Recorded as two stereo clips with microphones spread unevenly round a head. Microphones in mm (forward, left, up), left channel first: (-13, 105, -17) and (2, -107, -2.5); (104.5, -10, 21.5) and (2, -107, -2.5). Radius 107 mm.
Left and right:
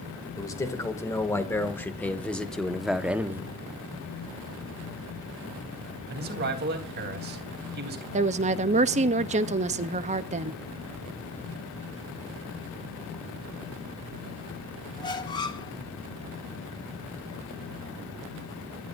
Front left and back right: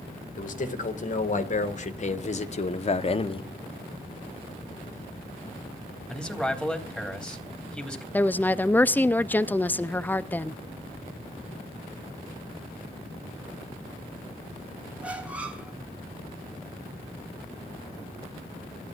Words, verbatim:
It was difficult to know why Beryl should pay a visit to an avowed enemy. On his arrival in Paris, he was... There was neither mercy nor gentleness in her heart then.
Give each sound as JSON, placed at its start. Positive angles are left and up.
{"t": 0.4, "sound": "a man speaking", "azimuth_deg": 20, "distance_m": 2.5}
{"t": 6.1, "sound": "a man speaking", "azimuth_deg": -40, "distance_m": 3.5}
{"t": 8.1, "sound": "a woman speaking", "azimuth_deg": -30, "distance_m": 0.7}
{"t": 15.0, "sound": "a squeak", "azimuth_deg": 130, "distance_m": 1.3}